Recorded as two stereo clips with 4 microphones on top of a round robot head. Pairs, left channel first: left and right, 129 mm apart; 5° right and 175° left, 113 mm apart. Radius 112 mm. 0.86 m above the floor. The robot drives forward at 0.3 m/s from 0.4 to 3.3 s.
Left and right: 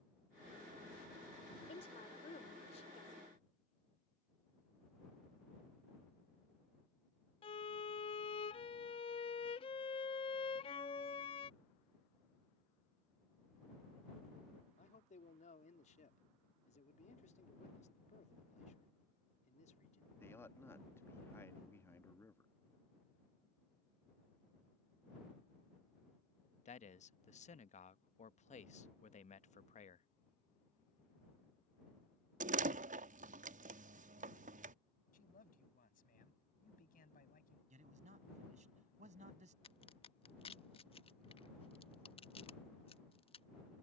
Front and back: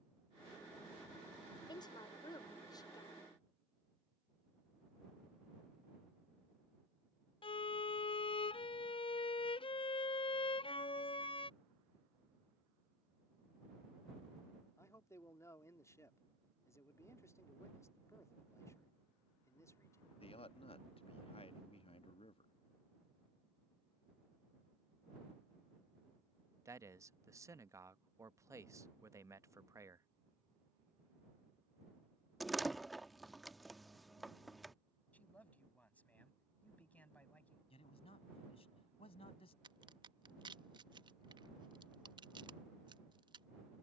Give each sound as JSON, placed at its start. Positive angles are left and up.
{"t": 1.7, "sound": "a woman speaking", "azimuth_deg": 40}
{"t": 7.4, "sound": "a violin", "azimuth_deg": 35}
{"t": 14.8, "sound": "a man speaking", "azimuth_deg": 55}
{"t": 20.2, "sound": "a man speaking", "azimuth_deg": 20}
{"t": 26.6, "sound": "a man speaking", "azimuth_deg": 110}
{"t": 32.4, "sound": "a door slam", "azimuth_deg": -95}
{"t": 35.1, "sound": "a man speaking", "azimuth_deg": 70}
{"t": 37.7, "sound": "a man speaking", "azimuth_deg": -55}
{"t": 39.6, "sound": "a crack", "azimuth_deg": 130}